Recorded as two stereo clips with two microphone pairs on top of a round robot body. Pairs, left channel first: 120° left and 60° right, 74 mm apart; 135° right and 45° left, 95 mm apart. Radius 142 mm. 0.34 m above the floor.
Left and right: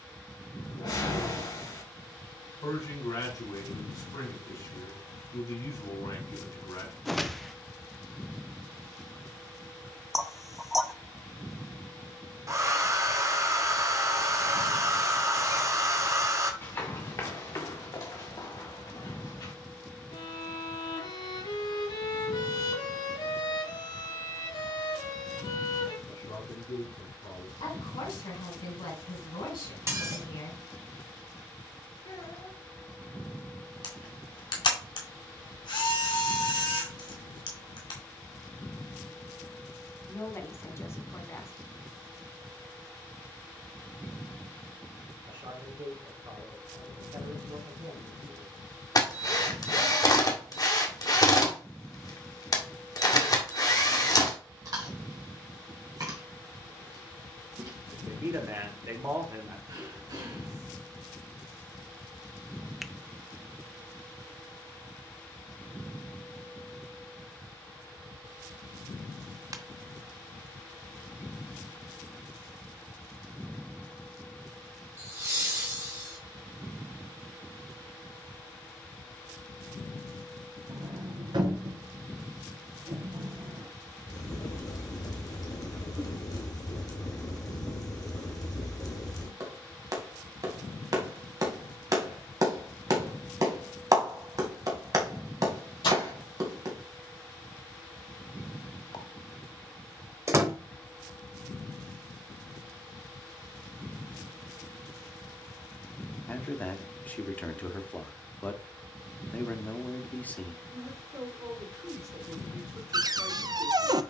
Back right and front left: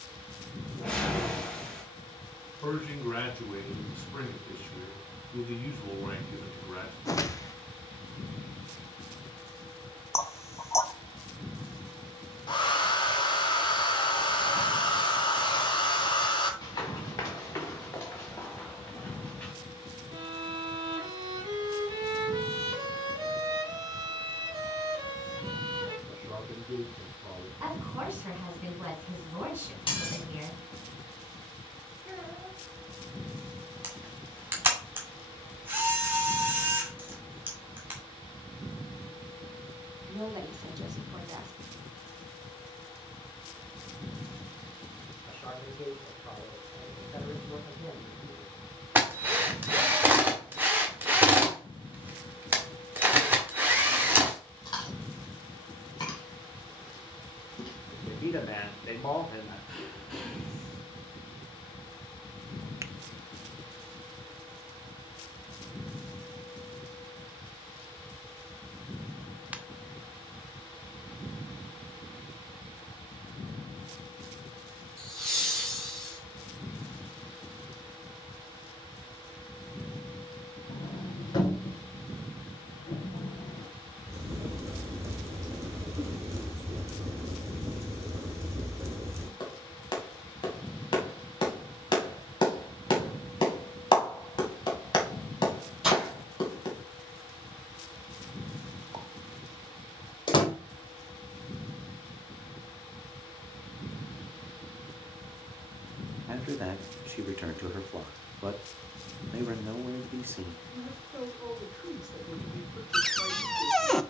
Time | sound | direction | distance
0.6 | a whoosh | 150° left | 5 m
2.6 | a man speaking | 155° left | 3.5 m
7.0 | a whoosh | 145° right | 1.0 m
10.1 | knocking | 130° right | 0.8 m
12.5 | a hair dryer | 100° right | 1.4 m
16.6 | running footsteps | 175° left | 2.5 m
20.1 | a violin | 95° left | 1.7 m
26.1 | a man speaking | 105° left | 3.5 m
27.6 | a woman speaking | 115° left | 5 m
29.9 | dishes clattering | 110° right | 2 m
32.0 | a child speaking | 125° left | 5 m
33.8 | a camera shutter | 115° left | 2.5 m
40.1 | a woman speaking | 70° left | 1.8 m
45.2 | a man speaking | 60° right | 4 m
49.0 | a drill | 105° left | 2 m
54.6 | chewing | 90° right | 2.5 m
57.9 | a man speaking | 85° right | 2 m
59.7 | throat clearing | 45° right | 3 m
62.8 | a finger snap | 20° left | 0.8 m
69.5 | a ringtone | 25° right | 0.9 m
75.0 | laughter | 45° right | 2 m
80.7 | a sliding door | 90° right | 1.4 m
84.1 | a crack | 95° left | 2 m
89.4 | a clap | 95° right | 2.5 m
95.8 | breaking glass | 130° left | 3.5 m
98.9 | a pop | 90° left | 0.8 m
100.3 | a door slam | 105° right | 1.7 m
106.3 | a man speaking | 60° left | 1.3 m
110.7 | a man speaking | 30° right | 1.8 m
112.9 | a cupboard door | 45° right | 0.6 m